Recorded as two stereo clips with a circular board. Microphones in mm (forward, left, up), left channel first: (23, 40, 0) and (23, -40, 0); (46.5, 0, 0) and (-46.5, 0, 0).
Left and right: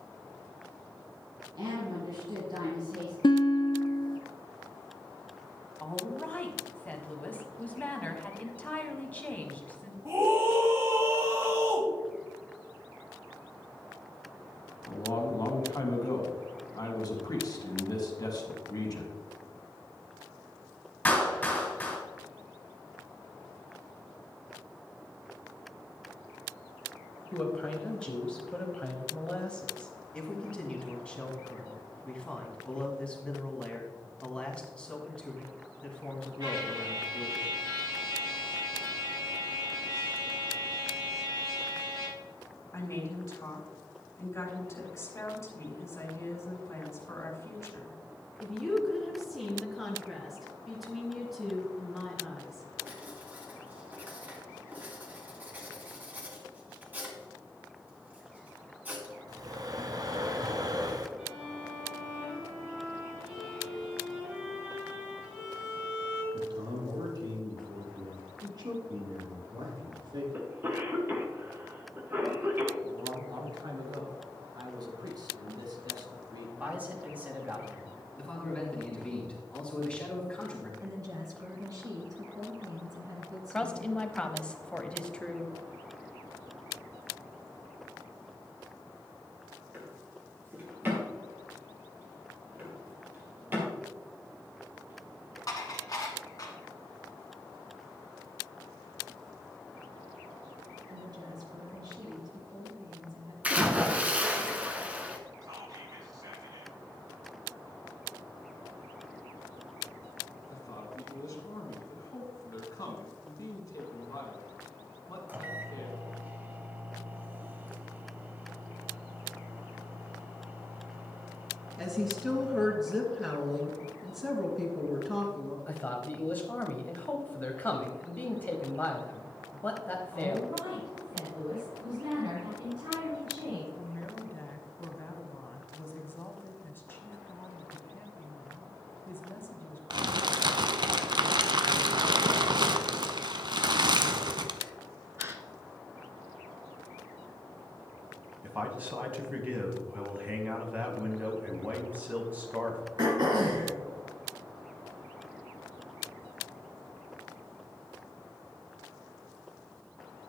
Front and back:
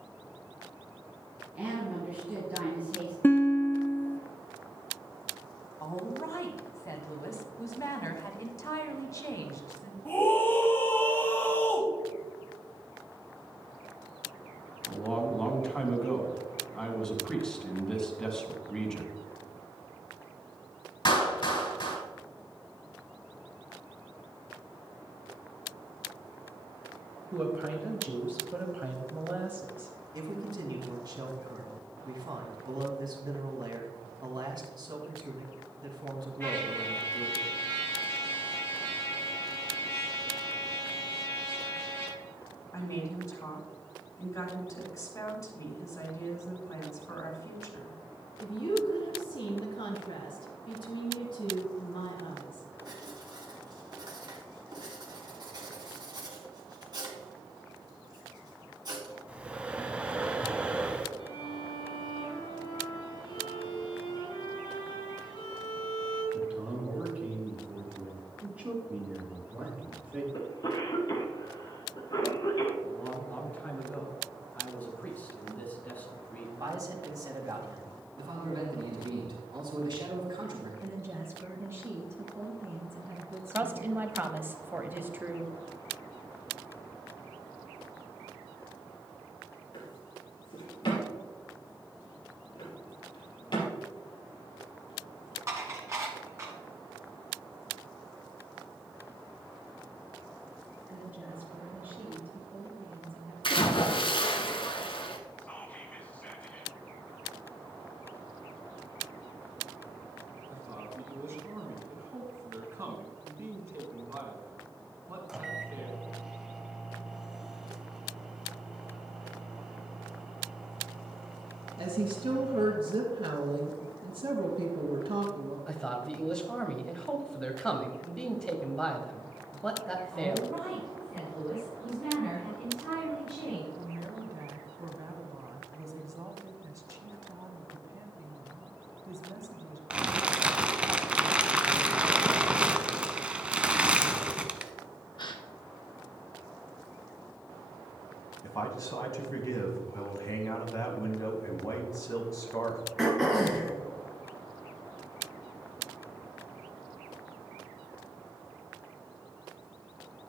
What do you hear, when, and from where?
1.6 s a woman speaking: 110° right, 3.5 m
3.2 s a guitar: 65° left, 0.6 m
5.8 s a woman speaking: 30° left, 1.4 m
10.1 s a scream: 55° right, 2 m
14.9 s a man speaking: 80° left, 1.9 m
21.1 s a clap: 20° left, 4 m
27.3 s a woman speaking: 145° left, 1.1 m
30.1 s a man speaking: 160° left, 2 m
36.4 s a trumpet: 65° right, 4.5 m
42.7 s a woman speaking: 40° left, 3 m
48.4 s a woman speaking: straight ahead, 3 m
52.8 s writing: 155° right, 2.5 m
59.3 s breathing: 105° right, 0.8 m
61.2 s a violin: 10° right, 4 m
66.3 s a man speaking: 105° right, 3.5 m
70.3 s a cough: 35° right, 2.5 m
72.8 s a man speaking: 70° right, 2 m
76.6 s a man speaking: 150° right, 2.5 m
78.2 s a man speaking: 165° left, 2.5 m
80.8 s a woman speaking: 125° right, 2.5 m
83.5 s a woman speaking: 145° left, 1.0 m
89.7 s a drawer: 30° right, 3.5 m
95.5 s dishes clattering: 125° left, 1.9 m
100.9 s a woman speaking: 115° right, 3.5 m
103.4 s a splash: 20° right, 1.1 m
105.4 s whispering: 70° right, 2 m
110.5 s a man speaking: 125° left, 2 m
115.3 s a microwave: 105° right, 0.8 m
121.8 s a woman speaking: 175° right, 2.5 m
125.7 s a man speaking: 65° left, 1.1 m
130.1 s a woman speaking: 90° right, 4.5 m
133.7 s a woman speaking: 140° left, 1.5 m
139.9 s crumpling: 105° right, 0.6 m
145.2 s a gasp: 30° right, 0.9 m
148.4 s a man speaking: 30° right, 1.8 m
153.0 s throat clearing: 95° right, 3 m